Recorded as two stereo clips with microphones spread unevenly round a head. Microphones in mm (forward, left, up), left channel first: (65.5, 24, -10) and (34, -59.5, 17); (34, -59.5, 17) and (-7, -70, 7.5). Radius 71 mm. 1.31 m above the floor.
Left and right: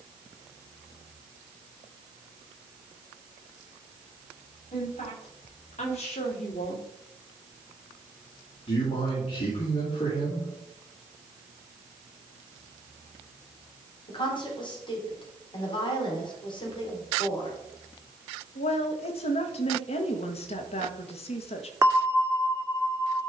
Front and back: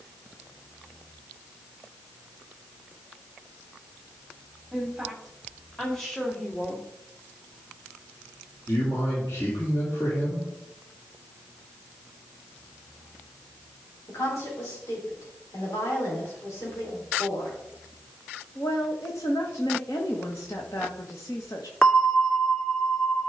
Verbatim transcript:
In fact, I'm sure he won't. Do you mind keeping them for him? The concert was stupid, and the violinist was simply a bore. Well, it's enough to make anyone step backward to see such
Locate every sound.
4.7 s a woman speaking: 105° left, 3.5 m; by 6.9 s 90° left, 1.6 m
8.7 s a man speaking: 70° left, 3.5 m
14.1 s a woman speaking: 35° left, 3.5 m
18.6 s a woman speaking: 70° left, 1.4 m
21.8 s a bell: 55° right, 2.5 m